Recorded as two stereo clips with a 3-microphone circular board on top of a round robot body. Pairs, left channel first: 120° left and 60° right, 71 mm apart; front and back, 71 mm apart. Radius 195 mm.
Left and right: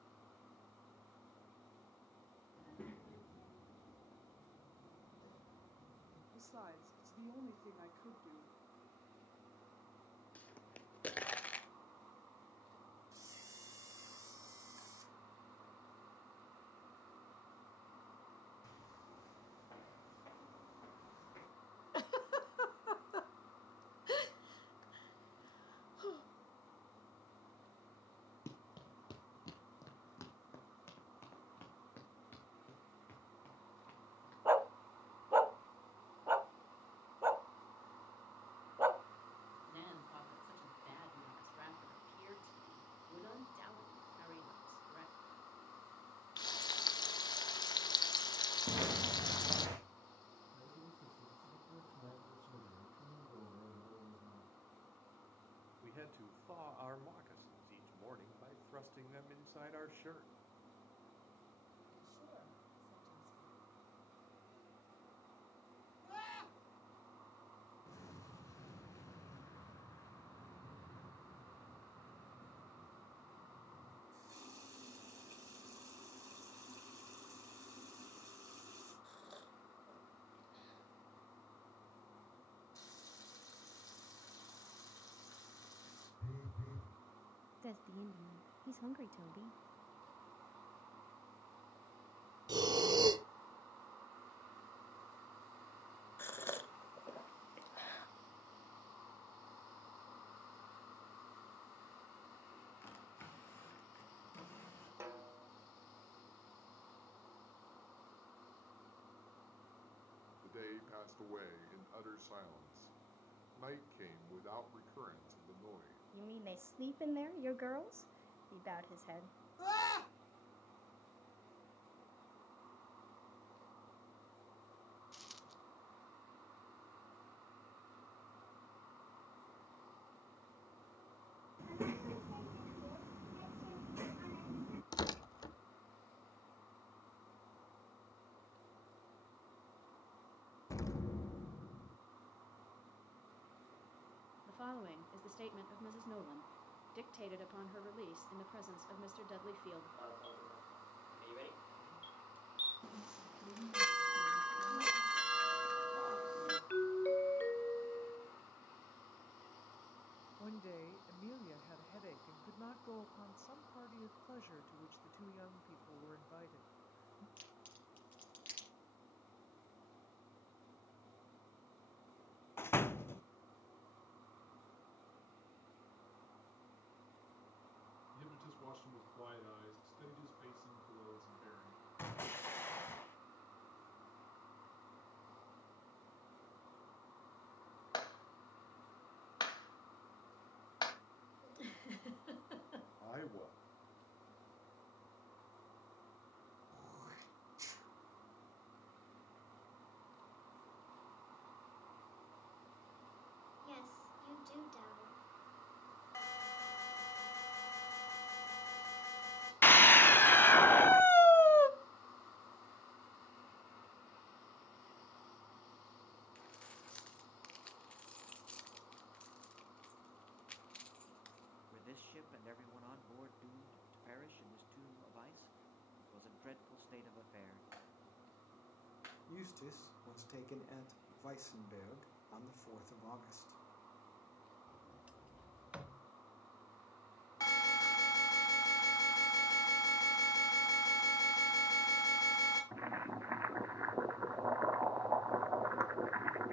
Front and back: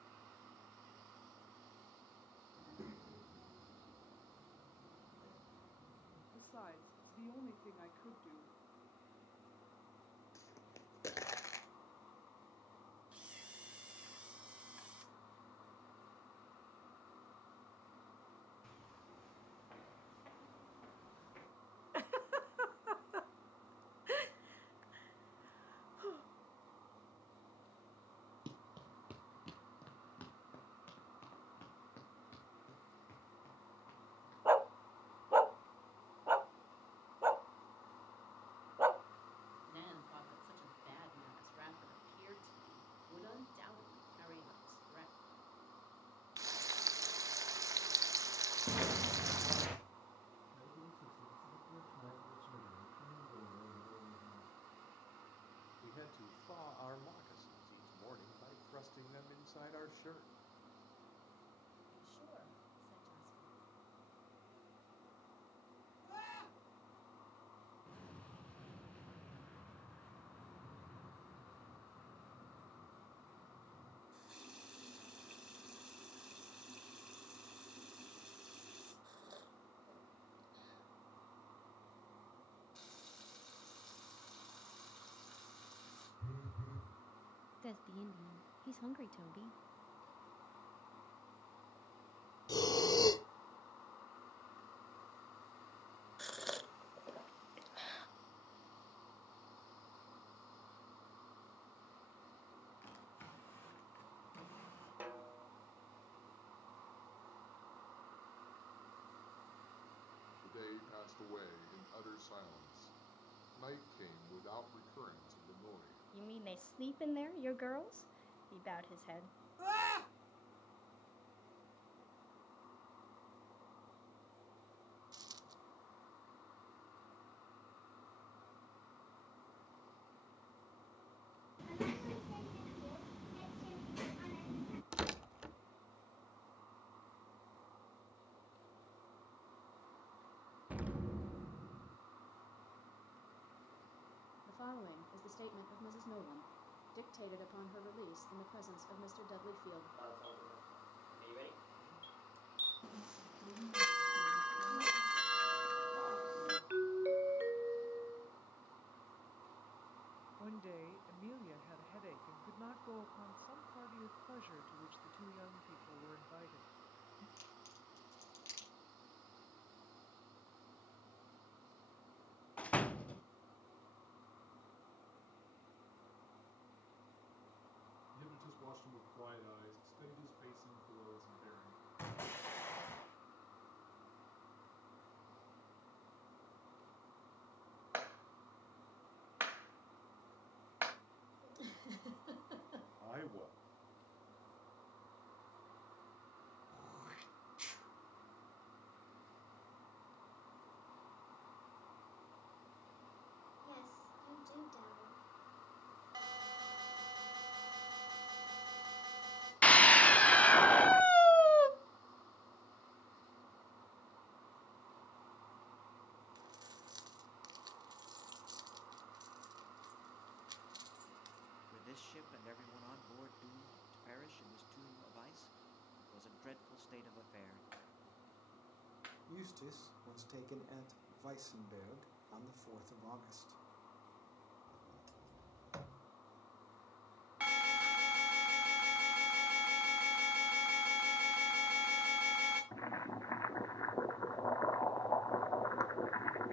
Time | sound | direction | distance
2.6 | a child speaking | 160° right | 1.0 m
6.3 | a woman speaking | 60° right | 1.8 m
10.3 | a pop | 50° left | 0.8 m
13.1 | a camera shutter | 105° right | 2.5 m
18.6 | footsteps | 80° left | 7 m
21.9 | a giggle | 120° left | 0.8 m
28.5 | running footsteps | straight behind | 0.6 m
34.5 | a dog barking | 120° right | 0.7 m
39.7 | a woman speaking | 120° right | 3 m
46.4 | frying | 140° left | 0.6 m
48.7 | footsteps | 115° right | 3 m
50.5 | a man speaking | 110° right | 3.5 m
55.8 | a man speaking | 10° right | 1.9 m
61.9 | a woman speaking | 90° right | 3 m
66.0 | a scream | 45° left | 6.5 m
67.8 | an explosion | 75° left | 1.8 m
74.1 | a running tap | 100° right | 7 m
79.0 | a gasp | 150° right | 3 m
82.8 | frying | 80° left | 7 m
86.2 | a phone buzzing | 65° left | 3.5 m
87.6 | a woman speaking | 65° right | 0.8 m
92.5 | breathing | 35° right | 0.5 m
96.2 | a gasp | 85° left | 1.5 m
102.8 | a drawer | 60° left | 3 m
105.0 | a snare drum | 115° right | 1.3 m
110.4 | a man speaking | 15° right | 1.9 m
116.1 | a woman speaking | 65° right | 1.0 m
119.6 | a scream | 135° left | 2.5 m
125.1 | a dropped coin | 150° right | 0.7 m
131.6 | a child speaking | 90° right | 0.6 m
134.9 | tearing paper | 100° left | 1.0 m
140.7 | an explosion | 120° left | 0.6 m
144.5 | a woman speaking | 15° left | 1.2 m
150.0 | an alarm | 125° right | 3 m
152.8 | a chime | 120° right | 1.0 m
156.7 | a doorbell | 155° left | 1.3 m
160.4 | a woman speaking | 130° left | 1.0 m
167.4 | a crack | 55° left | 5 m
172.6 | a door slam | 70° left | 0.6 m
178.1 | a man speaking | 135° right | 5.5 m
182.0 | an explosion | 60° left | 1.2 m
187.9 | a clap | 120° left | 2.5 m
191.4 | a giggle | 170° right | 3 m
193.0 | a man speaking | 135° left | 2.0 m
196.7 | throat clearing | 105° right | 2 m
203.6 | a woman speaking | 35° left | 4.5 m
206.1 | an alarm | 170° left | 2.5 m
209.6 | a scream | 65° left | 1.2 m
216.3 | keys jangling | 165° right | 1.3 m
221.7 | a man speaking | 90° right | 1.5 m
227.7 | a clap | 115° right | 5.5 m
229.3 | a man speaking | 165° left | 2.5 m
234.7 | a sliding door | 130° right | 1.4 m
237.4 | an alarm | 110° left | 3 m
242.7 | boiling | 20° right | 1.4 m